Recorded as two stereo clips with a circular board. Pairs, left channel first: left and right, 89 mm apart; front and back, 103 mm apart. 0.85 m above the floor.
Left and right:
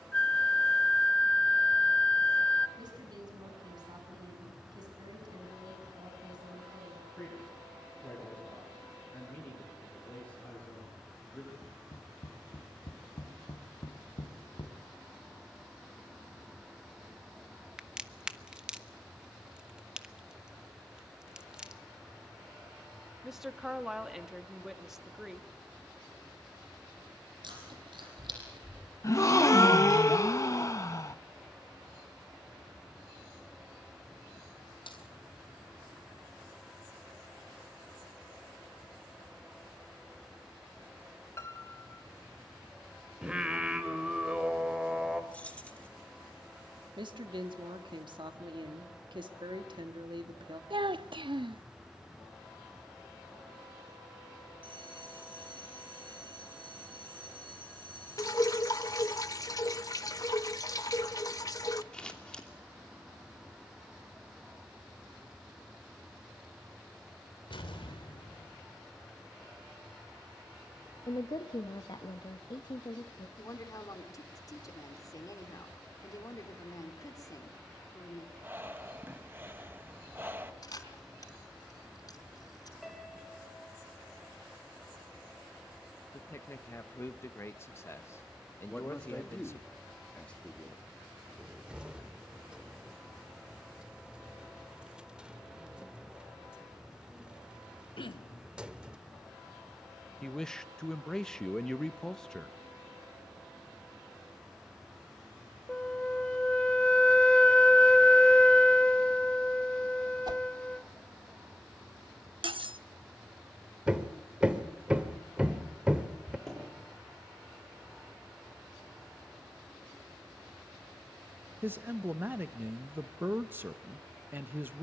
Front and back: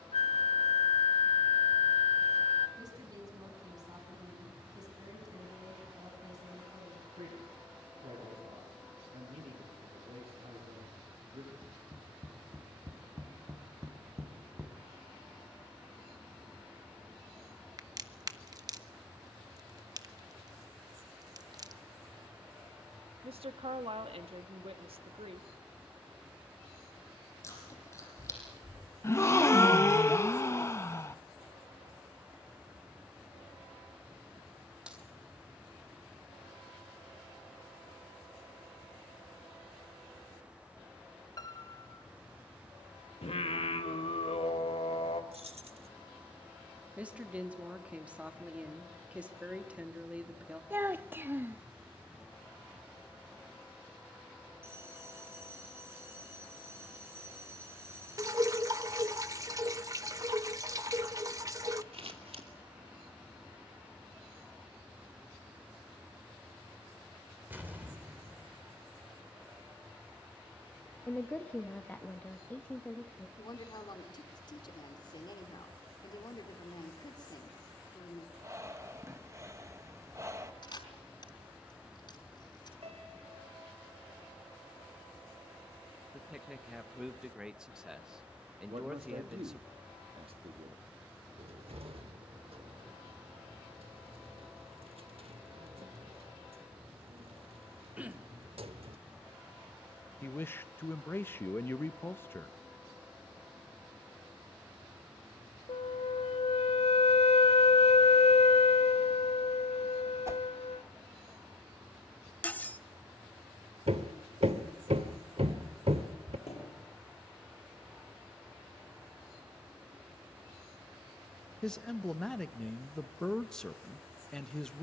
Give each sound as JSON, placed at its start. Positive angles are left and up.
{"t": 0.1, "sound": "a flute", "azimuth_deg": 10, "distance_m": 0.7}
{"t": 2.8, "sound": "a woman speaking", "azimuth_deg": -130, "distance_m": 6.5}
{"t": 7.2, "sound": "a man speaking", "azimuth_deg": 165, "distance_m": 9.0}
{"t": 11.6, "sound": "tapping", "azimuth_deg": 120, "distance_m": 3.0}
{"t": 17.8, "sound": "a crack", "azimuth_deg": -165, "distance_m": 1.1}
{"t": 23.2, "sound": "a woman speaking", "azimuth_deg": -175, "distance_m": 1.4}
{"t": 27.4, "sound": "chewing", "azimuth_deg": -60, "distance_m": 6.0}
{"t": 29.0, "sound": "a gasp", "azimuth_deg": 50, "distance_m": 0.9}
{"t": 34.9, "sound": "a dropped coin", "azimuth_deg": 100, "distance_m": 2.5}
{"t": 41.4, "sound": "a piano", "azimuth_deg": 40, "distance_m": 1.0}
{"t": 43.2, "sound": "singing", "azimuth_deg": -10, "distance_m": 1.9}
{"t": 45.3, "sound": "keys jangling", "azimuth_deg": 165, "distance_m": 1.7}
{"t": 47.0, "sound": "a woman speaking", "azimuth_deg": -105, "distance_m": 1.7}
{"t": 50.7, "sound": "a child speaking", "azimuth_deg": -110, "distance_m": 0.5}
{"t": 54.6, "sound": "a bell", "azimuth_deg": -115, "distance_m": 8.5}
{"t": 58.2, "sound": "dripping", "azimuth_deg": 130, "distance_m": 0.6}
{"t": 61.9, "sound": "scissors", "azimuth_deg": 170, "distance_m": 2.5}
{"t": 67.5, "sound": "an explosion", "azimuth_deg": 110, "distance_m": 3.0}
{"t": 71.1, "sound": "a woman speaking", "azimuth_deg": 75, "distance_m": 1.2}
{"t": 73.4, "sound": "a woman speaking", "azimuth_deg": 45, "distance_m": 3.0}
{"t": 78.4, "sound": "breathing", "azimuth_deg": -140, "distance_m": 1.2}
{"t": 80.6, "sound": "a camera shutter", "azimuth_deg": 45, "distance_m": 4.5}
{"t": 82.8, "sound": "a piano", "azimuth_deg": 180, "distance_m": 4.0}
{"t": 86.1, "sound": "a man speaking", "azimuth_deg": 105, "distance_m": 0.8}
{"t": 88.7, "sound": "a man speaking", "azimuth_deg": 165, "distance_m": 1.3}
{"t": 91.4, "sound": "a cupboard door", "azimuth_deg": -170, "distance_m": 0.9}
{"t": 98.0, "sound": "throat clearing", "azimuth_deg": 105, "distance_m": 0.7}
{"t": 100.2, "sound": "a man speaking", "azimuth_deg": 15, "distance_m": 0.6}
{"t": 105.7, "sound": "a flute", "azimuth_deg": 10, "distance_m": 0.6}
{"t": 110.3, "sound": "a whoosh", "azimuth_deg": -120, "distance_m": 0.6}
{"t": 112.4, "sound": "cutlery clinking", "azimuth_deg": -75, "distance_m": 0.7}
{"t": 113.9, "sound": "hammering", "azimuth_deg": -170, "distance_m": 1.4}
{"t": 116.5, "sound": "a thud", "azimuth_deg": 5, "distance_m": 8.0}
{"t": 121.6, "sound": "a man speaking", "azimuth_deg": -75, "distance_m": 0.8}